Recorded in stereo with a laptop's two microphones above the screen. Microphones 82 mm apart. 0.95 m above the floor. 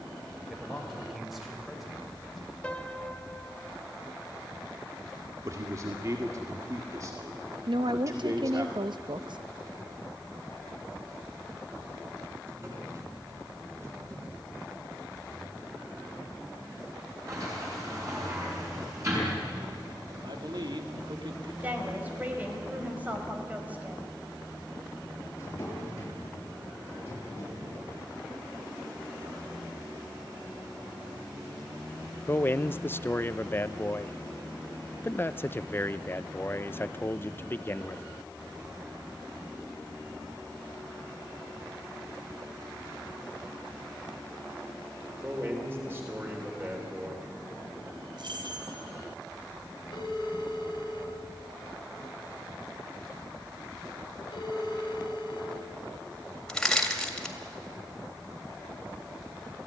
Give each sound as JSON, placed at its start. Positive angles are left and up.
{"t": 0.5, "sound": "a man speaking", "side_deg": 0, "distance_m": 5.5}
{"t": 2.6, "sound": "a piano", "side_deg": 15, "distance_m": 0.9}
{"t": 5.5, "sound": "a man speaking", "side_deg": -40, "distance_m": 1.9}
{"t": 7.7, "sound": "a woman speaking", "side_deg": -65, "distance_m": 0.8}
{"t": 12.4, "sound": "a drawer", "side_deg": -35, "distance_m": 3.5}
{"t": 17.3, "sound": "a sliding door", "side_deg": -40, "distance_m": 6.0}
{"t": 20.2, "sound": "a man speaking", "side_deg": -60, "distance_m": 2.5}
{"t": 21.6, "sound": "a woman speaking", "side_deg": -20, "distance_m": 5.0}
{"t": 25.4, "sound": "a drawer", "side_deg": 30, "distance_m": 8.0}
{"t": 32.3, "sound": "a man speaking", "side_deg": 25, "distance_m": 0.5}
{"t": 45.2, "sound": "a man speaking", "side_deg": -25, "distance_m": 3.5}
{"t": 48.2, "sound": "keys jangling", "side_deg": -65, "distance_m": 3.5}
{"t": 49.9, "sound": "a phone ringing", "side_deg": 50, "distance_m": 5.0}
{"t": 56.5, "sound": "crushing", "side_deg": 5, "distance_m": 1.8}